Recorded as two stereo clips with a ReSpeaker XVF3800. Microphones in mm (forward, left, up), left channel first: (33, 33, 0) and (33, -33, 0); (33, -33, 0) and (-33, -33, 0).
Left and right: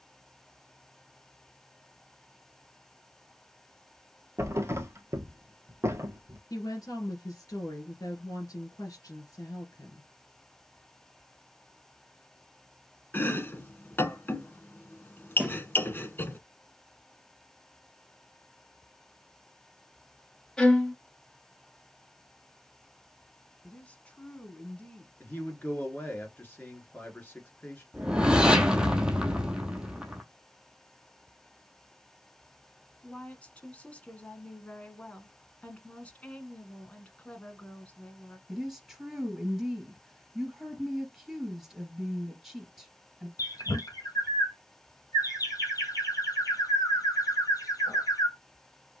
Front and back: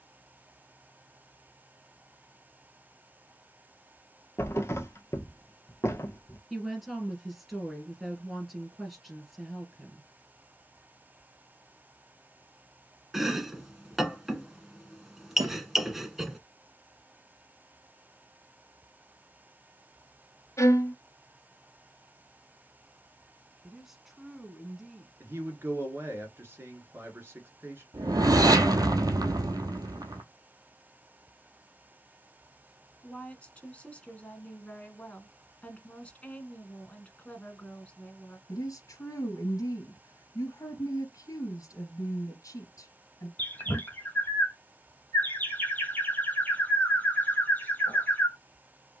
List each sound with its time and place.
4.4 s a thud: 45° right, 1.1 m
6.5 s a woman speaking: 95° left, 3 m
13.1 s chopping: 100° left, 1.0 m
15.4 s a snare drum: 165° right, 0.5 m
20.6 s a violin: 15° left, 1.0 m
23.6 s a woman speaking: 100° left, 1.1 m
25.2 s a man speaking: 145° left, 2 m
27.9 s a whoosh: 165° right, 0.8 m
33.0 s a woman speaking: 45° left, 1.1 m
38.5 s a woman speaking: 10° right, 2.5 m
43.4 s a bird: 65° left, 1.6 m